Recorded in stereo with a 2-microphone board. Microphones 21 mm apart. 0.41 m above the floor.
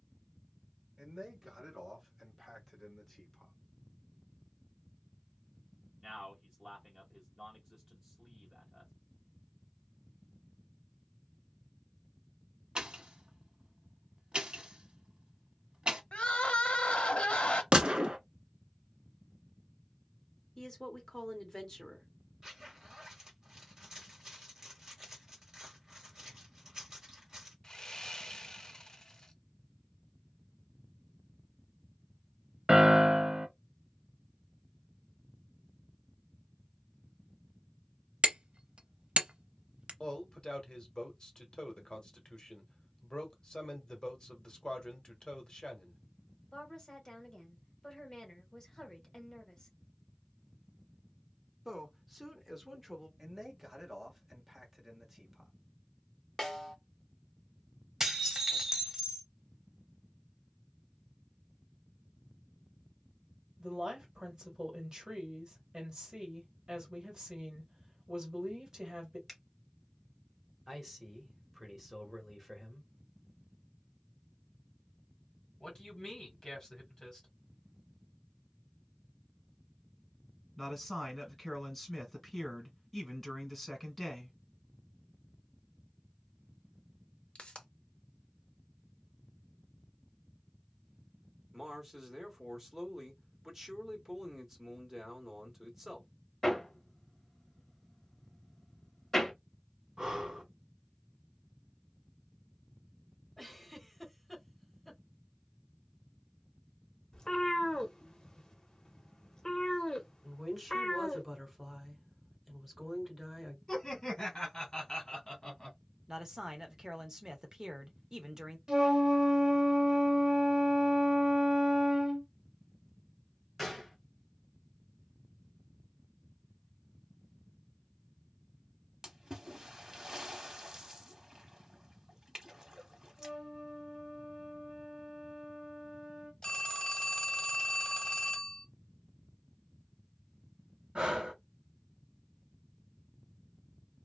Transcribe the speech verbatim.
And they got it off and packed it in the teapot. Now he's laughing up his non-existent sleeve at us. He is what we call an adventurer. Hull put out his boats to tow the Constitution. Broke summoned the boats of the squadron to tow the Shannon. Barbara sat down again, but her manner was hurried and nervous. So, soon as one trouble, and they got it off and packed it in the teapot. The life principle in trees and sea, as we have seen, was believed to have been... I see, pretty soberly for him. What do you mean? Gasped the hypnotist. Not a sign of Carolyn Smith appeared, even during the second day. Mars is therefore slowly but surely pulling its moon down onto itself. When she was a butterfly and was going to die a... Not a sign of Carolyn Smith appeared, even during...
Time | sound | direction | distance
1.0 | a man speaking | 30° right (ahead or behind) | 1.5 m
6.0 | a man speaking | 10° right (ahead or behind) | 1.2 m
12.8 | a pop | 50° right (ahead or behind) | 0.6 m
16.1 | crying | 80° left | 0.5 m
17.7 | a gunshot | 55° right (ahead or behind) | 0.7 m
20.6 | a woman speaking | 25° left (ahead or behind) | 1.0 m
22.4 | a zipper | 25° right (ahead or behind) | 1.6 m
27.6 | sawing | 30° left (ahead or behind) | 0.5 m
32.7 | a piano | 30° right (ahead or behind) | 0.6 m
38.2 | hammering | 70° right (ahead or behind) | 0.5 m
40.0 | a man speaking | 40° left (ahead or behind) | 1.1 m
46.5 | a woman speaking | 30° left (ahead or behind) | 1.0 m
51.6 | a man speaking | 5° right (ahead or behind) | 1.1 m
53.2 | a man speaking | 20° right (ahead or behind) | 1.1 m
56.4 | a snare drum | 15° left (ahead or behind) | 0.9 m
58.0 | dishes clattering | 20° right (ahead or behind) | 1.2 m
63.6 | a woman speaking | 40° right (ahead or behind) | 1.7 m
69.3 | a finger snap | centre (ahead or behind) | 1.7 m
70.7 | a man speaking | 15° right (ahead or behind) | 1.3 m
75.6 | a man speaking | 30° left (ahead or behind) | 1.5 m
80.6 | a man speaking | 5° left (ahead or behind) | 1.7 m
87.3 | a pop | 60° left (ahead or behind) | 0.7 m
91.5 | a man speaking | 20° right (ahead or behind) | 1.2 m
96.4 | hammering | 20° left (ahead or behind) | 0.9 m
100.0 | breathing | 40° right (ahead or behind) | 1.8 m
103.4 | a giggle | 5° left (ahead or behind) | 1.4 m
107.1 | a cat meowing | 30° left (ahead or behind) | 0.6 m
110.2 | a woman speaking | 5° right (ahead or behind) | 1.3 m
113.7 | laughter | 35° left (ahead or behind) | 1.7 m
116.1 | a man speaking | 30° right (ahead or behind) | 0.8 m
118.7 | a flute | 35° right (ahead or behind) | 0.7 m
123.6 | a gunshot | centre (ahead or behind) | 1.7 m
129.0 | a splash | 25° right (ahead or behind) | 0.8 m
133.2 | a flute | 20° right (ahead or behind) | 1.1 m
136.4 | a phone ringing | 40° left (ahead or behind) | 0.9 m
140.9 | breathing | 60° right (ahead or behind) | 1.0 m